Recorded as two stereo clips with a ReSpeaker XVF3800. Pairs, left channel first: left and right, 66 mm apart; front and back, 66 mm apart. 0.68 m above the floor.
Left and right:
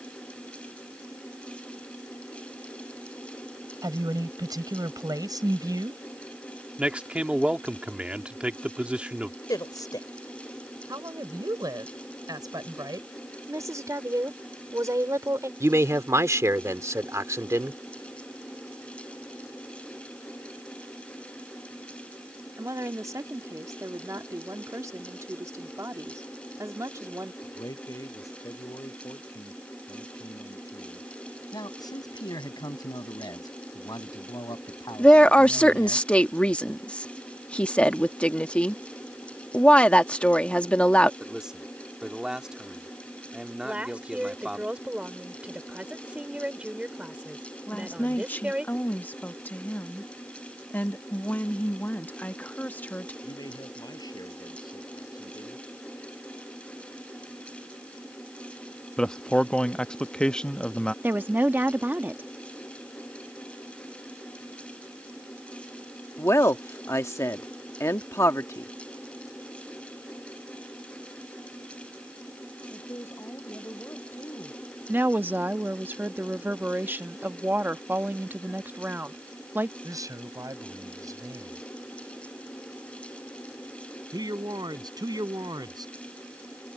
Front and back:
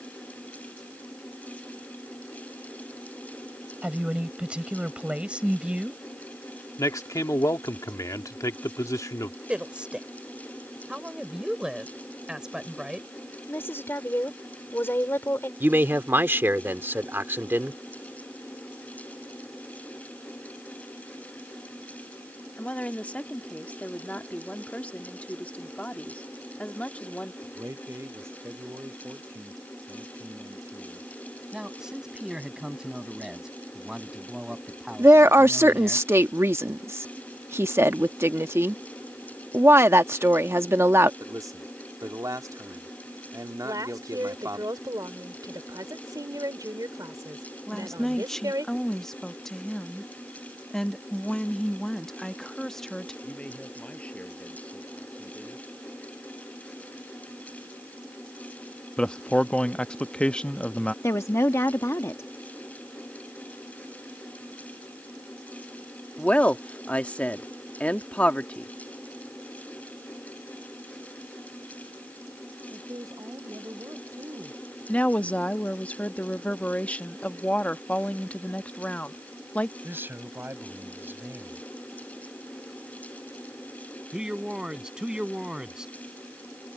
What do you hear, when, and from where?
3.8 s a woman speaking: 105° right
6.8 s a man speaking: 20° right
9.5 s a woman speaking: 105° left
10.9 s a woman speaking: 100° right
13.5 s a woman speaking: 55° right
15.6 s a man speaking: 125° right
22.6 s a woman speaking: 65° right
27.4 s a man speaking: 130° left
31.5 s a man speaking: 100° left
35.0 s a woman speaking: 155° left
41.2 s a man speaking: 170° right
43.6 s a woman speaking: 160° right
47.7 s a woman speaking: 75° left
53.2 s a man speaking: 70° left
59.0 s a man speaking: 40° left
61.0 s a woman speaking: 35° right
66.2 s a woman speaking: 65° left
72.7 s a woman speaking: 145° left
74.9 s a woman speaking: 55° right
79.8 s a man speaking: 120° right
84.1 s a man speaking: 100° right